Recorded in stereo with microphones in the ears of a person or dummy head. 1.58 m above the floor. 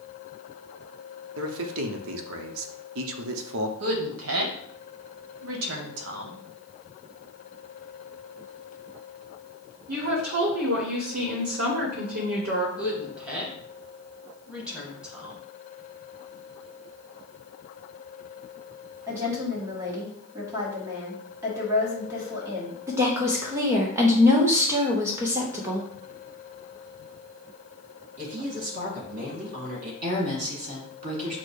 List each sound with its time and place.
1.4 s a man speaking: 75° right (ahead or behind), 0.8 m
3.8 s a woman speaking: 85° right, 1.1 m
9.9 s a woman speaking: 45° right (ahead or behind), 1.0 m
12.8 s a woman speaking: 10° right (ahead or behind), 1.7 m
19.1 s a woman speaking: 20° right (ahead or behind), 1.5 m
22.9 s a woman speaking: 15° right (ahead or behind), 0.6 m
28.2 s a woman speaking: 45° right (ahead or behind), 2 m
30.0 s a woman speaking: 45° right (ahead or behind), 2.5 m